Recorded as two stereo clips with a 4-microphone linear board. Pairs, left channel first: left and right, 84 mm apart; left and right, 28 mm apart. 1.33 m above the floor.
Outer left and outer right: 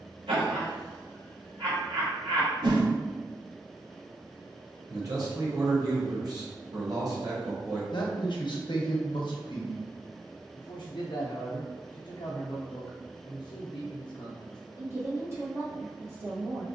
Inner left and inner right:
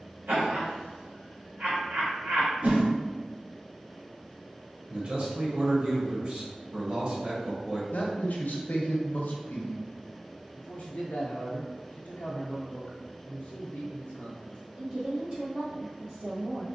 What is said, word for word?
The justly ordered universe, where lost Vector That which is fated must be. Before she did that, however, she took out her notebook and resumed beating its contours. And giving them to her mother, and still more.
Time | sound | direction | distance
0.3 | laughter | 75° right (ahead or behind) | 1.3 m
2.6 | a whoosh | 65° right (ahead or behind) | 0.8 m
4.9 | a man speaking | 50° right (ahead or behind) | 1.1 m
7.9 | a man speaking | 70° left (ahead or behind) | 0.8 m
10.6 | a man speaking | 65° left (ahead or behind) | 0.6 m
14.8 | a woman speaking | 35° right (ahead or behind) | 1.0 m